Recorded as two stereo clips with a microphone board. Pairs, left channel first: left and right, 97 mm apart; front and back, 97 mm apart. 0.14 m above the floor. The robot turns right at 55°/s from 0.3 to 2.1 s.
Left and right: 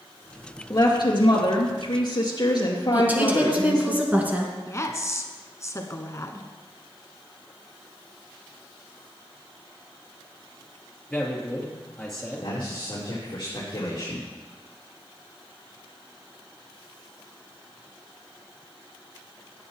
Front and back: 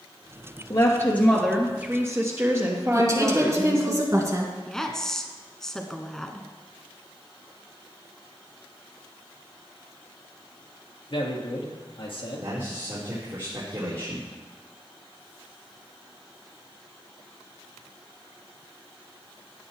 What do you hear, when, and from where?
0.7 s a woman speaking: 45° left, 2.5 m; by 3.9 s 125° left, 2.5 m
2.9 s a woman speaking: 150° right, 2 m
4.7 s a woman speaking: 80° left, 1.2 m
11.1 s a man speaking: 5° left, 2.5 m
12.4 s a man speaking: 135° left, 4.5 m